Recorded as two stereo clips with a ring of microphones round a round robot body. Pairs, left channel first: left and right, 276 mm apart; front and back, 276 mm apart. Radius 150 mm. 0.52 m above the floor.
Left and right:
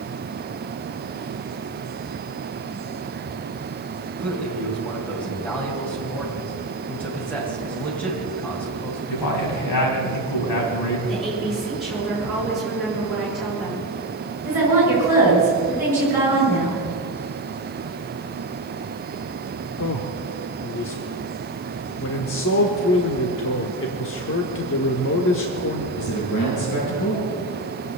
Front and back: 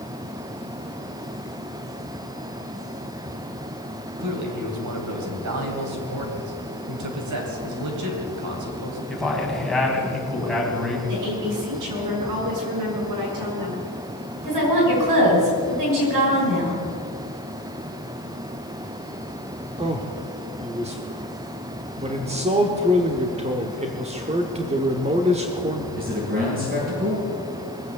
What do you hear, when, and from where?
4.2 s a man speaking: 175° left, 3 m
9.1 s a man speaking: 90° left, 4 m
11.1 s a woman speaking: straight behind, 6.5 m
14.4 s a woman speaking: 170° right, 6.5 m
19.8 s a man speaking: 120° left, 1.1 m
26.0 s a man speaking: 135° left, 7 m